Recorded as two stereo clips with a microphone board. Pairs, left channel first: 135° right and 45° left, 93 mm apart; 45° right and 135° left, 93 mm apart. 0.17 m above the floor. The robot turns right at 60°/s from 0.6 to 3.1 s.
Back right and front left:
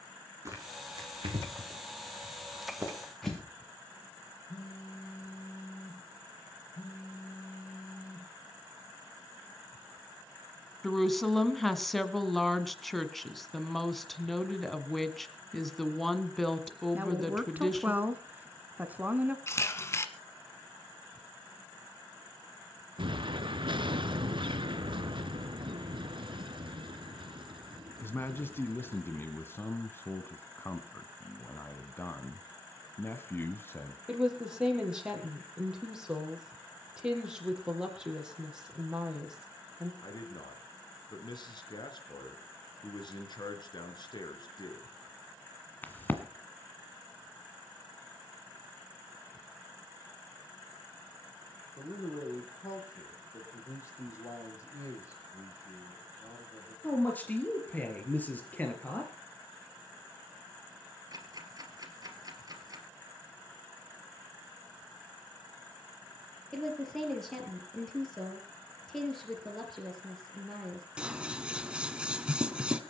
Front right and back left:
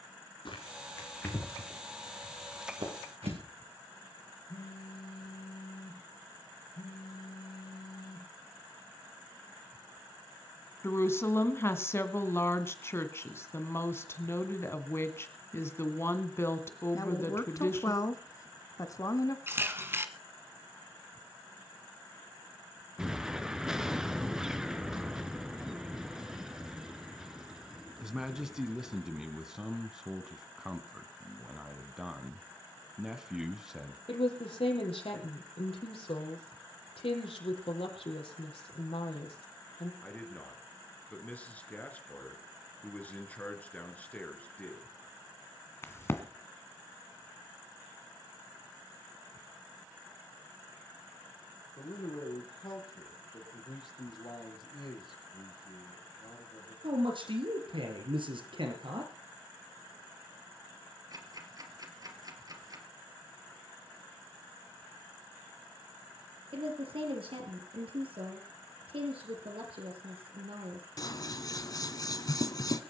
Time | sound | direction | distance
0.5 | tearing paper | 10° right | 4.5 m
4.5 | a phone buzzing | 85° right | 6 m
10.8 | a woman speaking | 50° right | 1.3 m
16.9 | a woman speaking | 20° right | 1.3 m
19.5 | a camera shutter | 175° right | 1.2 m
23.0 | an explosion | 50° left | 1.0 m
28.0 | a man speaking | 150° right | 1.2 m
34.1 | a woman speaking | 35° right | 4.5 m
40.0 | a man speaking | 115° right | 3 m
45.8 | a crack | 80° right | 1.7 m
51.8 | a man speaking | 80° right | 5.5 m
56.8 | a man speaking | 155° left | 3 m
61.1 | ticking | 90° left | 2 m
66.5 | a woman speaking | 140° left | 3.5 m
71.0 | scissors | 30° right | 1.0 m